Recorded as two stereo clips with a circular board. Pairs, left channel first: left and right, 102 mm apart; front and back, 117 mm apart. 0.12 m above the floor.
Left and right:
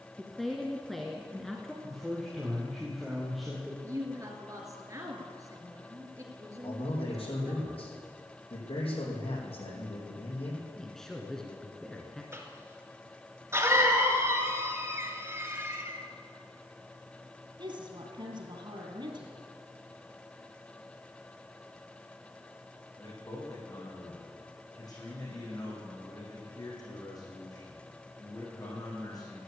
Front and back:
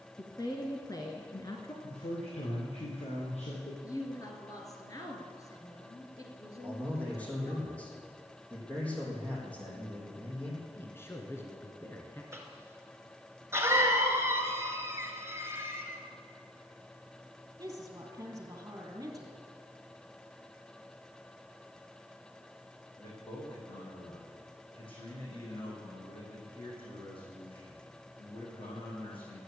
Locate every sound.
0.2 s a woman speaking: straight ahead, 1.3 m
1.8 s a man speaking: straight ahead, 3.5 m
3.8 s a woman speaking: 50° right, 2.5 m
6.6 s a man speaking: 80° left, 5 m
10.8 s a man speaking: 15° left, 1.6 m
12.3 s a cough: 130° right, 1.8 m
17.6 s a woman speaking: 120° right, 3 m
23.0 s a man speaking: 40° left, 6.5 m